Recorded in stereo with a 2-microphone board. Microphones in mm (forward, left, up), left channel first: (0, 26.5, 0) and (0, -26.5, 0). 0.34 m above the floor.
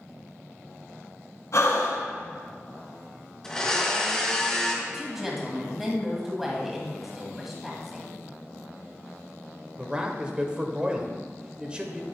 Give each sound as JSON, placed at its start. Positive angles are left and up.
{"t": 1.5, "sound": "breathing", "side_deg": 70, "distance_m": 2.5}
{"t": 3.4, "sound": "a blender", "side_deg": 10, "distance_m": 2.0}
{"t": 4.8, "sound": "a woman speaking", "side_deg": -5, "distance_m": 1.6}
{"t": 9.8, "sound": "a man speaking", "side_deg": -20, "distance_m": 1.0}